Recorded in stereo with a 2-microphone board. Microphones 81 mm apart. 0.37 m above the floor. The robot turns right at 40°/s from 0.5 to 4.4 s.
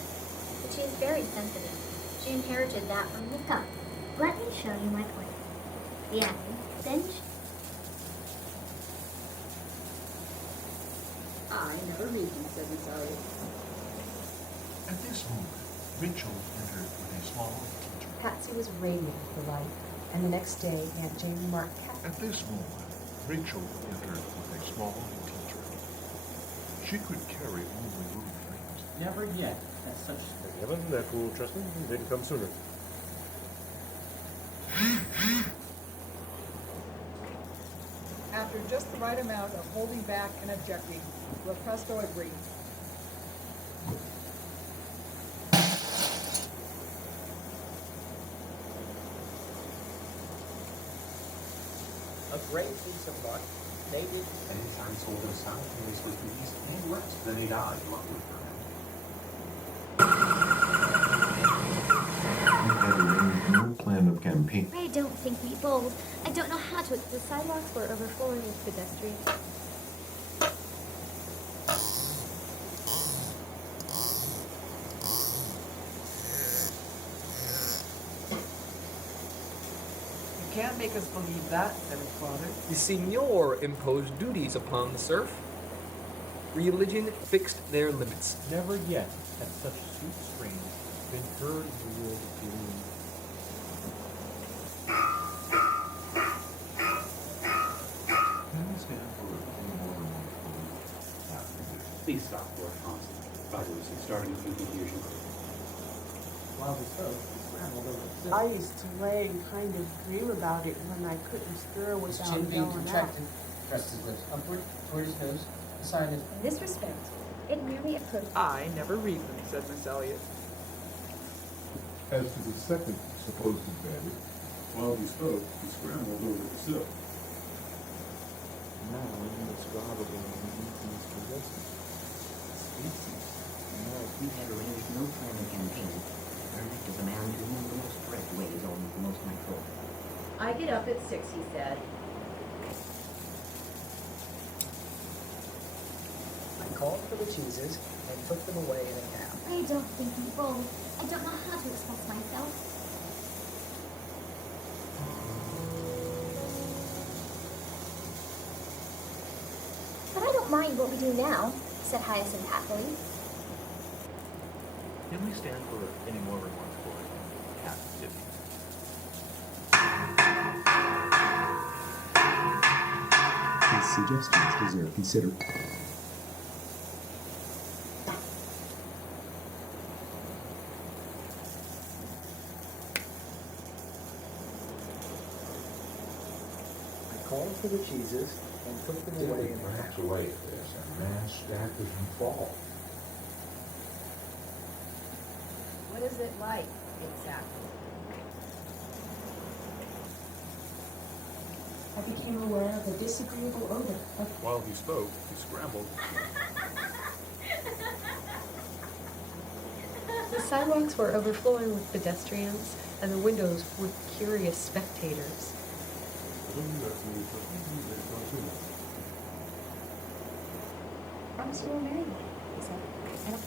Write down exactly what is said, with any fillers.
But she is very sensitive. She inherited that from me. Come, let me show you my plan. The apple, then she... I never read you, said Rosario. At this moment, Rachel entered with a small teacher. Patsy was radiant with delight, and the next day Aunt Jane remarked... At this moment, Rachel entered with a small teacher. She could carry only little things. Never yet has such... Never, that will trust me, didn't come sooner. After just the right amount of holding back and objecting, Rapresto agreed. A great piece of luck. They did. Many times hold us out and they switch peace and rest. Then he died luckily for him. He had no plan of campaign. I don't think be bold. I don't know how to. The sidewalks were overflowing with pedestrians. You can't make us believe that, said his father. The Signor imposed duties upon the serf. Religion fixed their limits. Never yet had such sweet strains been heard in the world of Peru. Please stop, Lord Constance. Father was starting some confusion. While we spoke, he scrambled over the sill. I used to lay and kind of dream about it when I couldn't stir without going out. His chin contracted, pressed his lips upward toward his nose. Beside his... In this respect, it merely approached... I never read them, said Miss Elliot. As to the second supposed advantage, while he spoke, he scrambled over the sill. Now, it's robable and influence possessive. Species. No, he had arranged no plan of campaign. Ernest is a man to whom the most direct way is always the most natural. I get up at six, he said. I called for the cheeses and took them away in a cab. I don't think me bold. I don't know how to express myself. But I don't mind what we do now, said Hyacinth happily. Can we stand for any more remarks for captivity? His suggestions deserve consideration. Called for the cheeses and took them away in a mass away at this, and mass stack as you fall. What is it like, exactly? I became aware of a disagreeable odor. Of While he spoke, he scrambled. The sidewalks were overflowing with pedestrians, and the windows with curious spectators. Promise you will marry me, he said.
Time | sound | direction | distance
0.6 | a woman speaking | 50° right | 2 m
3.5 | a woman speaking | 55° right (ahead or behind) | 3 m
6.2 | a finger snap | 70° left (ahead or behind) | 5.5 m
11.5 | a woman speaking | 60° right (ahead or behind) | 3 m
14.9 | a man speaking | 10° left (ahead or behind) | 2.5 m
18.2 | a woman speaking | 55° left (ahead or behind) | 1.6 m
22.0 | a man speaking | 20° right (ahead or behind) | 0.9 m
28.9 | a man speaking | 70° right (ahead or behind) | 3.5 m
30.4 | a man speaking | 40° left (ahead or behind) | 1.0 m
34.6 | a phone buzzing | 20° left (ahead or behind) | 1.3 m
38.3 | a woman speaking | 40° right (ahead or behind) | 1.5 m
43.8 | a whoosh | 85° left | 7.5 m
45.5 | breaking glass | 55° right (ahead or behind) | 0.8 m
52.3 | a man speaking | 45° left (ahead or behind) | 1.4 m
54.5 | a man speaking | 40° left (ahead or behind) | 9.5 m
60.0 | a bird | 25° right (ahead or behind) | 1.1 m
62.6 | a man speaking | 20° left (ahead or behind) | 2.5 m
64.7 | a woman speaking | 5° right (ahead or behind) | 0.8 m
67.1 | a woman speaking | 25° right (ahead or behind) | 0.8 m
69.3 | a clunk | 70° left (ahead or behind) | 7 m
71.7 | cutlery clinking | 50° right (ahead or behind) | 0.6 m
78.3 | a snare drum | 60° left (ahead or behind) | 7.5 m
80.4 | a woman speaking | 15° right (ahead or behind) | 2 m
82.7 | a man speaking | 30° right (ahead or behind) | 0.9 m
88.4 | a man speaking | 40° right (ahead or behind) | 1.0 m
94.9 | hammering | 45° left (ahead or behind) | 6 m
98.5 | a man speaking | 40° left (ahead or behind) | 8 m
102.1 | a man speaking | 20° right (ahead or behind) | 6.5 m
106.6 | a man speaking | 50° left (ahead or behind) | 1.9 m
108.3 | a woman speaking | 50° right (ahead or behind) | 1.6 m
112.1 | a man speaking | 65° left (ahead or behind) | 3 m
116.3 | a woman speaking | 40° right (ahead or behind) | 1.7 m
118.3 | a woman speaking | 15° right (ahead or behind) | 0.8 m
122.1 | a man speaking | 35° left (ahead or behind) | 1.4 m
124.7 | a man speaking | 30° left (ahead or behind) | 7 m
128.8 | a man speaking | 35° left (ahead or behind) | 1.1 m
134.2 | a man speaking | 10° right (ahead or behind) | 3.5 m
140.4 | a woman speaking | 20° right (ahead or behind) | 4 m
144.6 | cutlery clinking | 25° left (ahead or behind) | 1.1 m
146.6 | a man speaking | 50° left (ahead or behind) | 1.6 m
149.5 | a woman speaking | 60° right (ahead or behind) | 3 m
155.0 | a piano | 55° left (ahead or behind) | 8 m
160.2 | a woman speaking | 45° right (ahead or behind) | 1.4 m
165.1 | a man speaking | 20° left (ahead or behind) | 1.1 m
169.7 | hammering | 35° right (ahead or behind) | 1.5 m
173.7 | a man speaking | 55° right (ahead or behind) | 2.5 m
175.4 | a clink | 5° right (ahead or behind) | 1.5 m
178.1 | a snare drum | 40° left (ahead or behind) | 9.5 m
182.9 | a finger snap | 30° right (ahead or behind) | 0.8 m
187.1 | a man speaking | 30° left (ahead or behind) | 1.6 m
189.2 | a man speaking | 70° left (ahead or behind) | 6 m
195.9 | a woman speaking | 40° left (ahead or behind) | 2.5 m
201.9 | a woman speaking | 40° left (ahead or behind) | 9.5 m
204.4 | a man speaking | 25° right (ahead or behind) | 1.0 m
206.0 | laughter | 20° left (ahead or behind) | 6.5 m
210.3 | a woman speaking | 5° right (ahead or behind) | 1.4 m
216.3 | a man speaking | 5° right (ahead or behind) | 2 m
221.4 | a woman speaking | 35° right (ahead or behind) | 2.0 m